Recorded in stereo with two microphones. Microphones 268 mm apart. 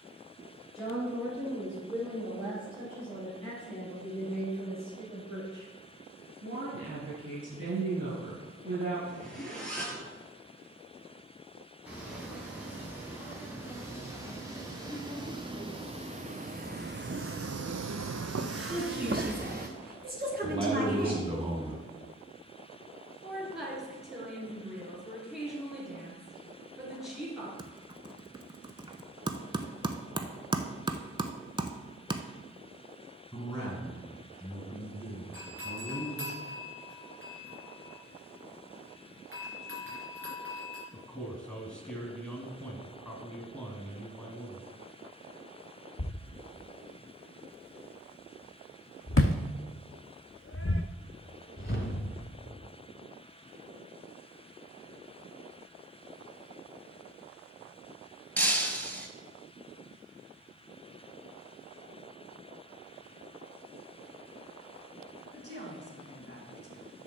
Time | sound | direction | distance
0.8 | a woman speaking | centre (ahead or behind) | 2.5 m
6.4 | a woman speaking | 55° right (ahead or behind) | 3.5 m
9.1 | a zipper | centre (ahead or behind) | 2.5 m
11.9 | footsteps | 5° right (ahead or behind) | 3.5 m
18.7 | a woman speaking | 35° right (ahead or behind) | 2.5 m
20.4 | a man speaking | 20° right (ahead or behind) | 1.1 m
23.2 | a woman speaking | centre (ahead or behind) | 3 m
27.6 | typing on a keyboard | 20° right (ahead or behind) | 0.6 m
33.3 | a man speaking | 15° left (ahead or behind) | 1.9 m
35.3 | a doorbell | 50° right (ahead or behind) | 4 m
40.9 | a man speaking | 5° left (ahead or behind) | 1.4 m
46.0 | a thud | 55° left (ahead or behind) | 0.6 m
51.6 | a whoosh | 45° left (ahead or behind) | 1.1 m
58.4 | breaking glass | 5° left (ahead or behind) | 1.0 m
65.3 | a woman speaking | 40° left (ahead or behind) | 2 m